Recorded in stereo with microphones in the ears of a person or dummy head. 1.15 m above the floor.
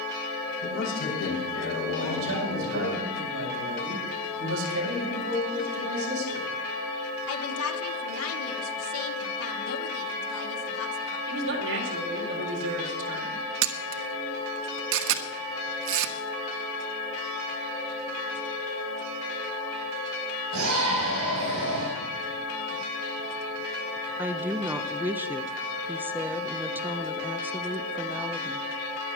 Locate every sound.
0.6 s a man speaking: 80° left, 9 m; by 3.0 s 75° left (ahead or behind), 7.5 m
2.0 s a man speaking: 70° right (ahead or behind), 6.5 m
7.3 s a woman speaking: 80° left, 2.5 m
11.3 s a man speaking: 70° right (ahead or behind), 3.5 m
13.6 s a camera shutter: 70° right (ahead or behind), 1.0 m
20.5 s a shout: 85° right, 5.5 m
24.2 s a woman speaking: 10° right (ahead or behind), 0.8 m